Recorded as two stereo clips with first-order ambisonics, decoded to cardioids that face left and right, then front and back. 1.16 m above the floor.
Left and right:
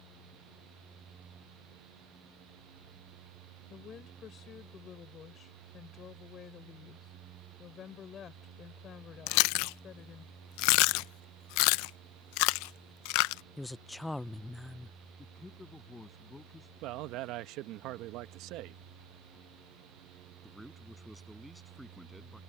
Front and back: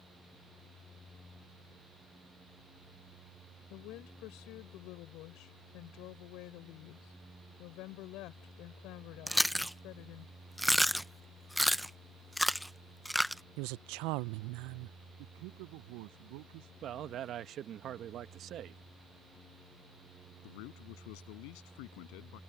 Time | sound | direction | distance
3.7 | a woman speaking | 30° left | ?
9.3 | chewing | 90° left | ?
13.6 | a woman speaking | 170° left | ?
15.2 | a man speaking | 170° left | ?
16.8 | a man speaking | 125° right | ?
20.4 | a man speaking | straight ahead | ?